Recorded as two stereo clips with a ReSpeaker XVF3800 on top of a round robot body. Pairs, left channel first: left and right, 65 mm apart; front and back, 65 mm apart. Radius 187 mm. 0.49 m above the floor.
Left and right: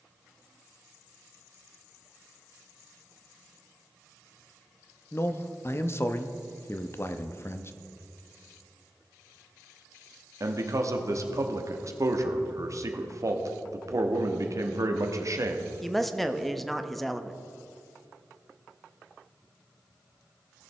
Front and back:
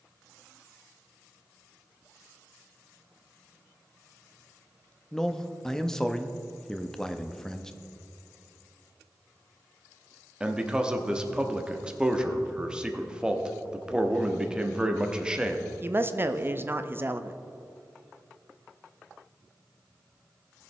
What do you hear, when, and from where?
5.1 s a man speaking: 75° left, 0.8 m
10.4 s a man speaking: 105° right, 1.3 m
15.8 s a woman speaking: 175° left, 0.8 m